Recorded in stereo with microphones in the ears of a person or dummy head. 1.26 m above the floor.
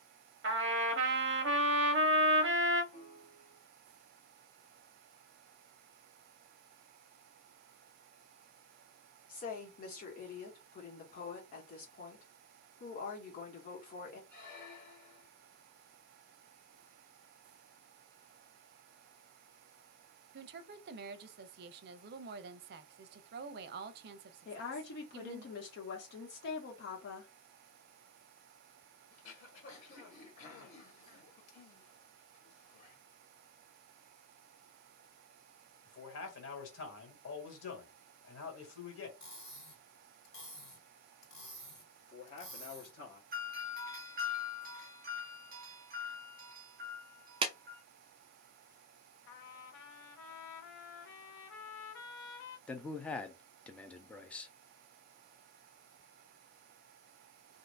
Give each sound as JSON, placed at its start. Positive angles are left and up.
{"t": 0.4, "sound": "a trumpet", "side_deg": -55, "distance_m": 0.7}
{"t": 2.9, "sound": "a piano", "side_deg": 75, "distance_m": 1.8}
{"t": 9.3, "sound": "a woman speaking", "side_deg": 45, "distance_m": 1.3}
{"t": 14.3, "sound": "a squeak", "side_deg": 10, "distance_m": 1.2}
{"t": 20.3, "sound": "a woman speaking", "side_deg": -55, "distance_m": 0.5}
{"t": 24.4, "sound": "a woman speaking", "side_deg": 60, "distance_m": 1.3}
{"t": 29.1, "sound": "throat clearing", "side_deg": 50, "distance_m": 1.3}
{"t": 35.9, "sound": "a man speaking", "side_deg": 70, "distance_m": 1.9}
{"t": 39.2, "sound": "cutlery clinking", "side_deg": 75, "distance_m": 1.9}
{"t": 42.0, "sound": "a man speaking", "side_deg": 55, "distance_m": 1.1}
{"t": 43.3, "sound": "a doorbell", "side_deg": -45, "distance_m": 1.0}
{"t": 47.4, "sound": "a clap", "side_deg": -30, "distance_m": 0.5}
{"t": 49.3, "sound": "a trumpet", "side_deg": 70, "distance_m": 0.9}
{"t": 52.7, "sound": "a man speaking", "side_deg": 10, "distance_m": 0.6}